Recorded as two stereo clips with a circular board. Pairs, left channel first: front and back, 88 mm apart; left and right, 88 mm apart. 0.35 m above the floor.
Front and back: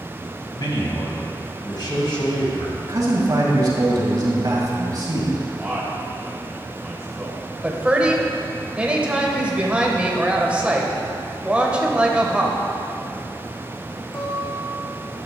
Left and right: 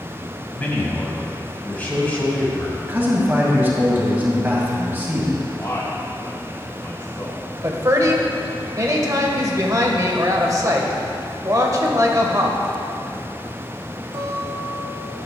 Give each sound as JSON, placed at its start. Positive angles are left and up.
{"t": 0.6, "sound": "a man speaking", "azimuth_deg": 20, "distance_m": 2.0}
{"t": 2.8, "sound": "a man speaking", "azimuth_deg": -155, "distance_m": 2.0}
{"t": 5.6, "sound": "a man speaking", "azimuth_deg": 100, "distance_m": 1.4}
{"t": 7.6, "sound": "a woman speaking", "azimuth_deg": -110, "distance_m": 1.1}
{"t": 14.1, "sound": "a guitar", "azimuth_deg": -60, "distance_m": 3.0}